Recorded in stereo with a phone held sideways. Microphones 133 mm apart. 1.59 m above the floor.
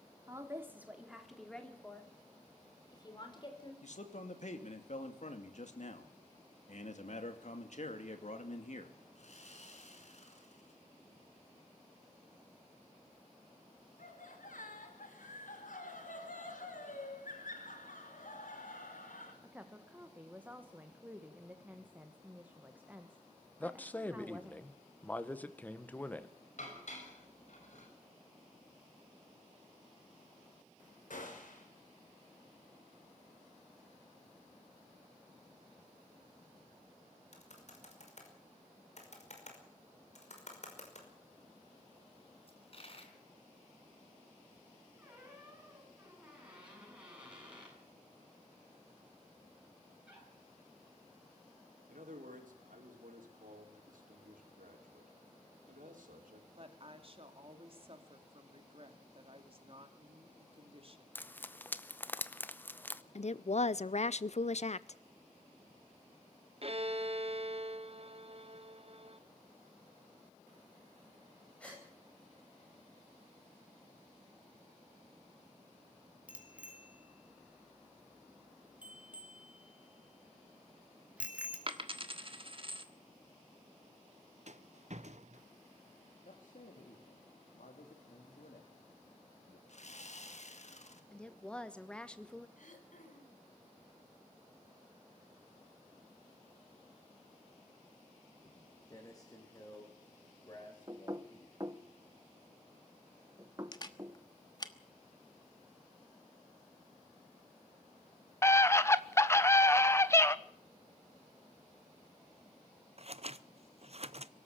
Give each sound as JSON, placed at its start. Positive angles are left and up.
{"t": 0.3, "sound": "a woman speaking", "side_deg": -25, "distance_m": 3.5}
{"t": 3.8, "sound": "a man speaking", "side_deg": 60, "distance_m": 2.5}
{"t": 9.2, "sound": "sawing", "side_deg": 55, "distance_m": 5.5}
{"t": 14.0, "sound": "laughter", "side_deg": 80, "distance_m": 5.0}
{"t": 19.4, "sound": "a woman speaking", "side_deg": -15, "distance_m": 1.6}
{"t": 23.6, "sound": "a man speaking", "side_deg": 10, "distance_m": 1.5}
{"t": 26.6, "sound": "dishes clattering", "side_deg": 65, "distance_m": 6.5}
{"t": 31.1, "sound": "a gunshot", "side_deg": 80, "distance_m": 6.0}
{"t": 37.3, "sound": "typing on a keyboard", "side_deg": 60, "distance_m": 5.5}
{"t": 42.5, "sound": "a dropped coin", "side_deg": 45, "distance_m": 4.0}
{"t": 45.0, "sound": "a squeak", "side_deg": -10, "distance_m": 8.5}
{"t": 51.9, "sound": "a man speaking", "side_deg": -85, "distance_m": 4.5}
{"t": 56.6, "sound": "a woman speaking", "side_deg": -45, "distance_m": 2.5}
{"t": 61.1, "sound": "frying", "side_deg": 15, "distance_m": 0.7}
{"t": 63.1, "sound": "a woman speaking", "side_deg": 55, "distance_m": 0.6}
{"t": 66.6, "sound": "a violin", "side_deg": -45, "distance_m": 0.9}
{"t": 71.6, "sound": "a gasp", "side_deg": 10, "distance_m": 10.0}
{"t": 76.3, "sound": "a bicycle bell", "side_deg": -10, "distance_m": 3.0}
{"t": 81.7, "sound": "a dropped coin", "side_deg": -40, "distance_m": 1.4}
{"t": 84.5, "sound": "a rattle", "side_deg": -60, "distance_m": 0.8}
{"t": 86.2, "sound": "a man speaking", "side_deg": 75, "distance_m": 3.0}
{"t": 89.7, "sound": "sawing", "side_deg": 60, "distance_m": 1.7}
{"t": 91.1, "sound": "a woman speaking", "side_deg": 5, "distance_m": 1.1}
{"t": 92.6, "sound": "throat clearing", "side_deg": 75, "distance_m": 3.0}
{"t": 98.5, "sound": "footsteps", "side_deg": 25, "distance_m": 5.0}
{"t": 100.9, "sound": "knocking", "side_deg": -25, "distance_m": 1.2}
{"t": 103.7, "sound": "a camera shutter", "side_deg": 30, "distance_m": 1.2}
{"t": 108.4, "sound": "a scream", "side_deg": 20, "distance_m": 0.9}
{"t": 113.0, "sound": "scissors", "side_deg": -50, "distance_m": 0.6}